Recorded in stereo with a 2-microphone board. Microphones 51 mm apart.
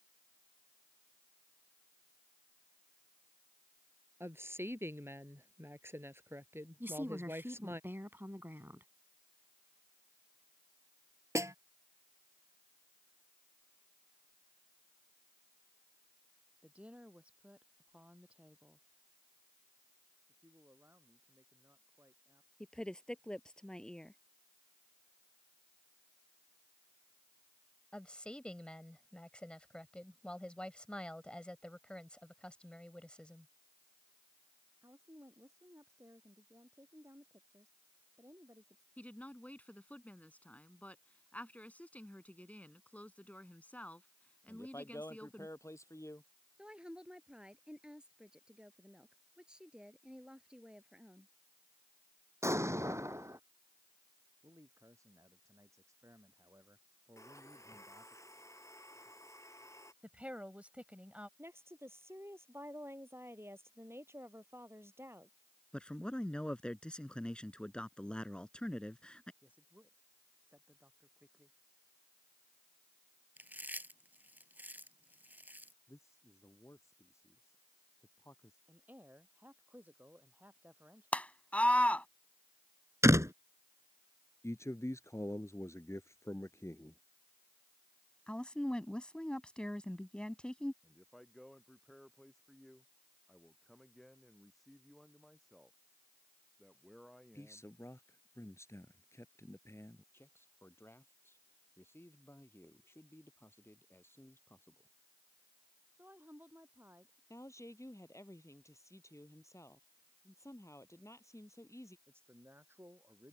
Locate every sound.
4.2 s a woman speaking: 55° right (ahead or behind)
6.8 s a woman speaking: 45° right (ahead or behind)
11.3 s a snare drum: 80° right
16.6 s a woman speaking: 25° right (ahead or behind)
20.3 s a man speaking: 55° right (ahead or behind)
22.6 s a woman speaking: 15° left (ahead or behind)
27.9 s a woman speaking: 20° left (ahead or behind)
34.8 s a woman speaking: 75° right (ahead or behind)
39.0 s a woman speaking: 30° left (ahead or behind)
44.5 s a man speaking: 75° left (ahead or behind)
46.6 s a woman speaking: 15° right (ahead or behind)
52.4 s an explosion: 65° right (ahead or behind)
54.4 s a man speaking: 85° right
57.2 s a blender: 85° left
60.0 s a woman speaking: 25° right (ahead or behind)
61.4 s a woman speaking: 55° right (ahead or behind)
65.7 s a man speaking: 20° left (ahead or behind)
69.4 s a man speaking: 30° right (ahead or behind)
73.4 s chewing: 35° right (ahead or behind)
75.9 s a man speaking: 70° left (ahead or behind)
78.7 s a man speaking: 35° right (ahead or behind)
81.1 s a scream: 30° left (ahead or behind)
83.0 s a door slam: 70° right (ahead or behind)
84.4 s a man speaking: 70° left (ahead or behind)
88.3 s a woman speaking: 20° left (ahead or behind)
90.8 s a man speaking: 5° left (ahead or behind)
97.3 s a man speaking: 65° left (ahead or behind)
100.1 s a man speaking: 50° left (ahead or behind)
106.0 s a woman speaking: 40° right (ahead or behind)
107.3 s a woman speaking: 80° left
112.1 s a man speaking: 50° right (ahead or behind)